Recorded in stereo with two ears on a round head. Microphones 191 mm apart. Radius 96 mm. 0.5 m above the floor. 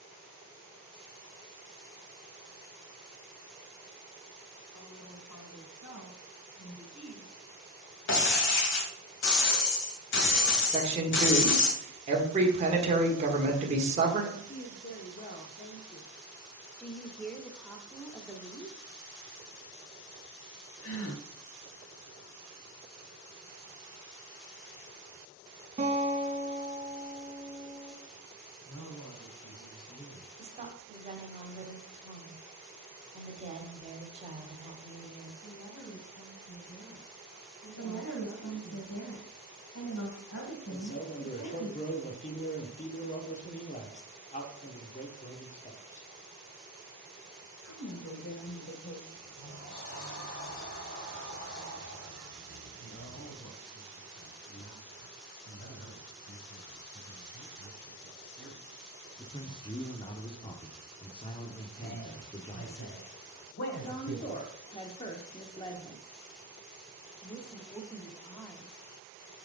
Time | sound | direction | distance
4.7 | a woman speaking | 75° left (ahead or behind) | 3.5 m
8.1 | breaking glass | 65° left (ahead or behind) | 2.0 m
10.7 | a man speaking | 30° right (ahead or behind) | 1.7 m
14.4 | a woman speaking | 35° left (ahead or behind) | 0.8 m
16.8 | a woman speaking | 5° left (ahead or behind) | 1.1 m
20.8 | a gasp | 75° left (ahead or behind) | 3 m
25.8 | a guitar | 30° right (ahead or behind) | 3 m
28.6 | a man speaking | 70° left (ahead or behind) | 2 m
30.4 | a woman speaking | 30° right (ahead or behind) | 1.4 m
35.4 | a woman speaking | 75° left (ahead or behind) | 4 m
37.8 | a woman speaking | 70° left (ahead or behind) | 3 m
40.7 | a man speaking | 35° left (ahead or behind) | 1.0 m
47.6 | a woman speaking | 60° left (ahead or behind) | 1.9 m
49.1 | a sliding door | 45° left (ahead or behind) | 2.5 m
52.8 | a man speaking | 55° left (ahead or behind) | 2 m
59.2 | a man speaking | 25° left (ahead or behind) | 0.7 m
61.8 | a man speaking | 50° left (ahead or behind) | 2.5 m
63.8 | a woman speaking | 25° left (ahead or behind) | 0.8 m
67.2 | a woman speaking | 15° left (ahead or behind) | 1.2 m